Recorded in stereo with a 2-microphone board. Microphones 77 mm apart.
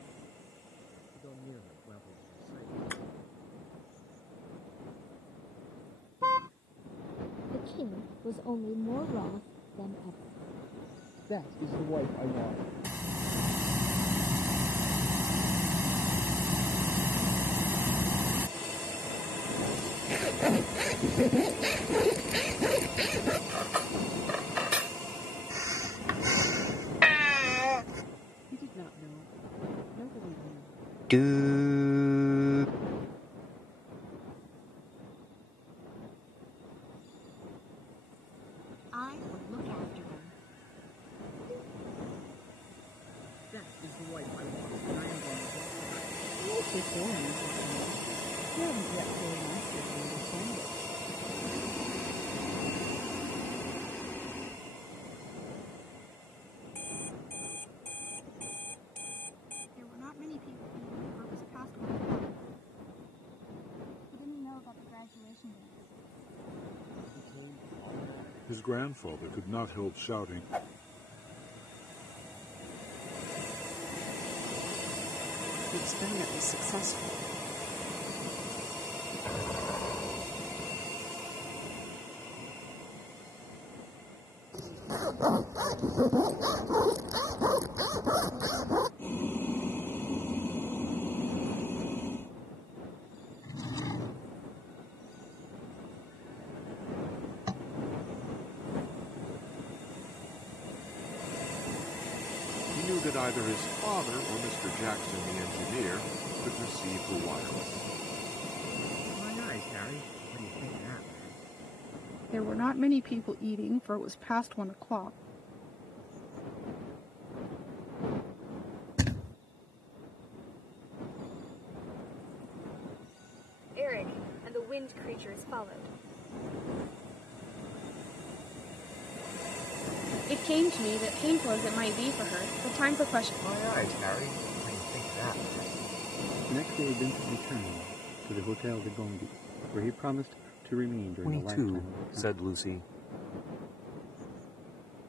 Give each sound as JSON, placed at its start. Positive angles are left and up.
{"t": 1.1, "sound": "a man speaking", "side_deg": 60}
{"t": 2.9, "sound": "tapping", "side_deg": 20}
{"t": 6.2, "sound": "a car horn", "side_deg": -45}
{"t": 7.5, "sound": "a woman speaking", "side_deg": 85}
{"t": 11.3, "sound": "a man speaking", "side_deg": 55}
{"t": 12.8, "sound": "a hiss", "side_deg": -30}
{"t": 19.7, "sound": "a zipper", "side_deg": 0}
{"t": 23.5, "sound": "cutlery clinking", "side_deg": -20}
{"t": 25.5, "sound": "breathing", "side_deg": -45}
{"t": 27.0, "sound": "a baby crying", "side_deg": -10}
{"t": 28.5, "sound": "a woman speaking", "side_deg": 30}
{"t": 31.1, "sound": "singing", "side_deg": 5}
{"t": 38.9, "sound": "a woman speaking", "side_deg": -15}
{"t": 41.5, "sound": "a cowbell", "side_deg": -55}
{"t": 43.5, "sound": "a man speaking", "side_deg": 30}
{"t": 46.4, "sound": "a woman speaking", "side_deg": 35}
{"t": 51.3, "sound": "boiling", "side_deg": 25}
{"t": 56.8, "sound": "an alarm clock", "side_deg": 25}
{"t": 59.8, "sound": "a woman speaking", "side_deg": -5}
{"t": 64.1, "sound": "a woman speaking", "side_deg": 45}
{"t": 67.0, "sound": "a man speaking", "side_deg": 80}
{"t": 68.5, "sound": "a man speaking", "side_deg": 35}
{"t": 70.5, "sound": "a whoosh", "side_deg": 20}
{"t": 75.7, "sound": "a woman speaking", "side_deg": -40}
{"t": 79.2, "sound": "an explosion", "side_deg": 35}
{"t": 84.5, "sound": "a zipper", "side_deg": -45}
{"t": 89.0, "sound": "boiling", "side_deg": 30}
{"t": 93.4, "sound": "a drawer", "side_deg": 55}
{"t": 97.5, "sound": "tapping", "side_deg": -55}
{"t": 102.8, "sound": "a man speaking", "side_deg": -10}
{"t": 109.2, "sound": "a man speaking", "side_deg": 40}
{"t": 112.3, "sound": "a woman speaking", "side_deg": 15}
{"t": 119.0, "sound": "a thud", "side_deg": -45}
{"t": 123.8, "sound": "a woman speaking", "side_deg": -25}
{"t": 130.3, "sound": "a woman speaking", "side_deg": 0}
{"t": 133.4, "sound": "a man speaking", "side_deg": 45}
{"t": 136.5, "sound": "a man speaking", "side_deg": -30}
{"t": 141.2, "sound": "a man speaking", "side_deg": 45}